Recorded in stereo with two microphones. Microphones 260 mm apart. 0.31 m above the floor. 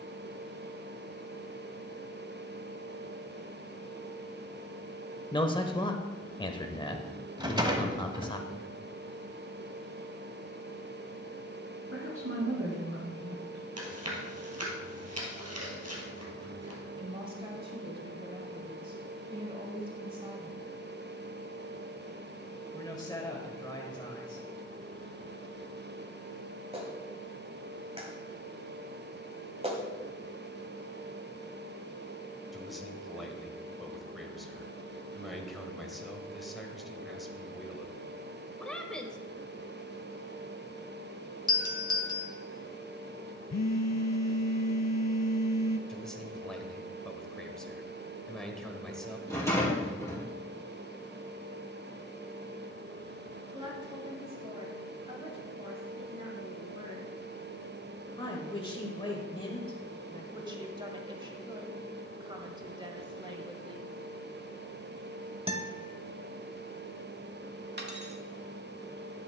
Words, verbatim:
"No such luck," answered Ned. He held up a sock. Perhaps my mother can help me out. In Moscow, too, they took her afterwards. He had always been silent. Bruno sat up and dried his eyes. To listen politely, but with great reserve. When I encountered myself, this sacristan asked me to wait a little. What happened? To listen politely, but with great reserve. When I encountered myself. Gluck told him his story, of which, of course, he did not believe a word. "I wish he'd wait a minute." "Would she have done it if she could?" commented Dennis languidly.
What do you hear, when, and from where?
5.3 s a man speaking: 20° left (ahead or behind), 0.8 m
7.4 s a rattle: 15° right (ahead or behind), 1.1 m
11.9 s a woman speaking: 55° right (ahead or behind), 4 m
13.8 s chewing: 70° right (ahead or behind), 2.5 m
17.0 s a woman speaking: 20° right (ahead or behind), 1.2 m
22.7 s a man speaking: 15° left (ahead or behind), 1.7 m
26.7 s a clap: 25° right (ahead or behind), 1.8 m
32.5 s a man speaking: centre (ahead or behind), 1.2 m
38.6 s a woman speaking: 5° left (ahead or behind), 1.0 m
41.5 s a doorbell: 15° right (ahead or behind), 1.4 m
43.5 s a phone buzzing: 85° left, 0.5 m
45.9 s a man speaking: centre (ahead or behind), 1.1 m
49.3 s a rattle: 10° left (ahead or behind), 4 m
53.5 s a woman speaking: 20° right (ahead or behind), 4 m
58.2 s a woman speaking: 20° left (ahead or behind), 1.3 m
60.3 s a woman speaking: 20° right (ahead or behind), 1.4 m
65.5 s a guitar: 20° right (ahead or behind), 0.8 m
67.8 s cutlery clinking: 40° right (ahead or behind), 0.9 m